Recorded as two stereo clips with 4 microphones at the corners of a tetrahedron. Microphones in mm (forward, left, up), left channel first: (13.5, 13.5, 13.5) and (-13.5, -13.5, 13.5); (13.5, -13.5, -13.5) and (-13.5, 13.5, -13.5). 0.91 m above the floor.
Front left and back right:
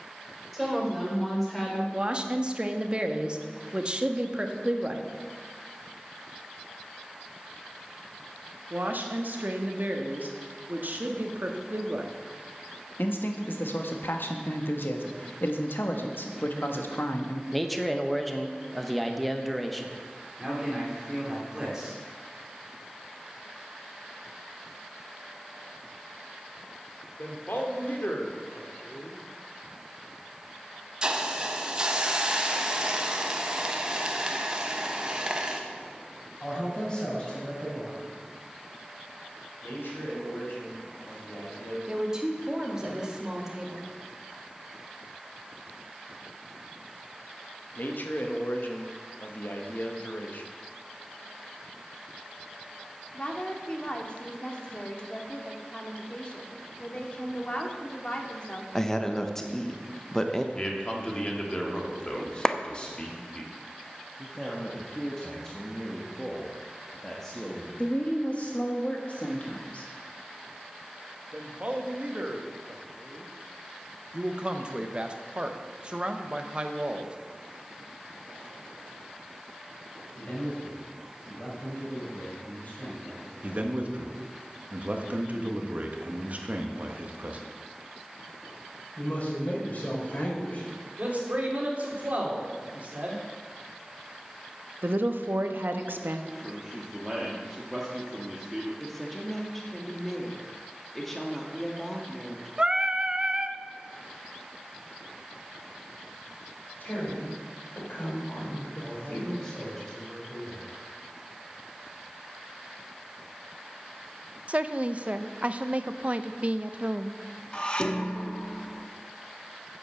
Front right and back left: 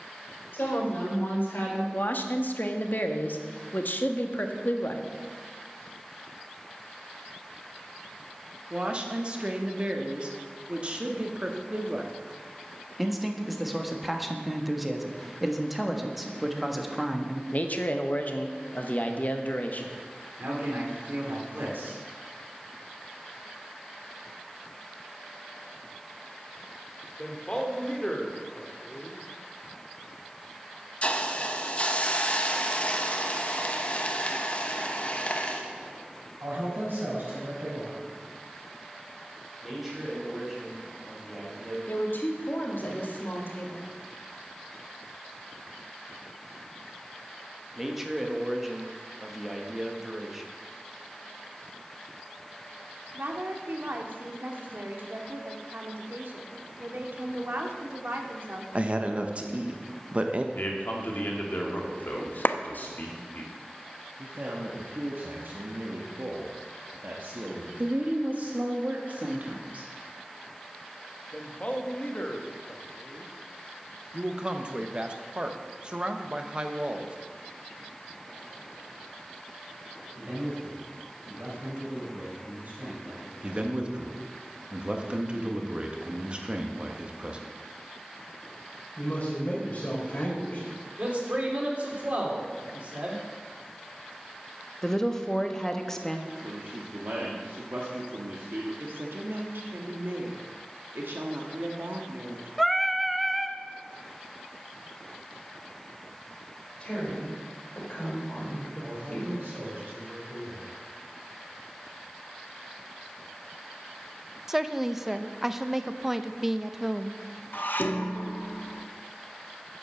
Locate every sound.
0.5 s a woman speaking: 45° right, 4.5 m; by 1.8 s 30° right, 4 m
1.9 s a woman speaking: 75° right, 1.1 m
8.7 s a woman speaking: 165° right, 1.5 m
13.0 s a man speaking: 50° left, 1.4 m
17.5 s a man speaking: 40° right, 1.1 m
20.4 s a man speaking: 155° left, 3 m
27.2 s a man speaking: 20° left, 2 m
31.0 s a hiss: 80° right, 1.2 m
36.4 s a man speaking: 110° left, 5.5 m
39.6 s a man speaking: 55° left, 5 m
41.9 s a woman speaking: 65° right, 2 m
47.8 s a man speaking: 55° left, 1.5 m
53.1 s a woman speaking: 105° left, 1.9 m
58.8 s a man speaking: 120° left, 0.9 m
60.5 s a man speaking: 15° right, 2.5 m
62.5 s a clap: 25° right, 0.6 m
64.2 s a man speaking: 120° left, 1.6 m
67.8 s a woman speaking: 95° left, 1.2 m
71.3 s a man speaking: 90° right, 1.6 m
74.1 s a man speaking: 175° right, 1.0 m
80.2 s a man speaking: 95° left, 5 m
83.4 s a man speaking: 170° right, 1.5 m
89.0 s a man speaking: straight ahead, 4 m
91.0 s a man speaking: straight behind, 3 m
94.8 s a woman speaking: 120° right, 1.0 m
96.3 s a man speaking: 145° left, 2 m
98.8 s a woman speaking: 130° left, 1.6 m
102.6 s singing: 135° right, 0.6 m
106.8 s a woman speaking: 10° left, 4 m
108.8 s a man speaking: 125° left, 5 m
114.5 s a woman speaking: 150° right, 0.6 m
117.5 s dishes clattering: 15° right, 0.8 m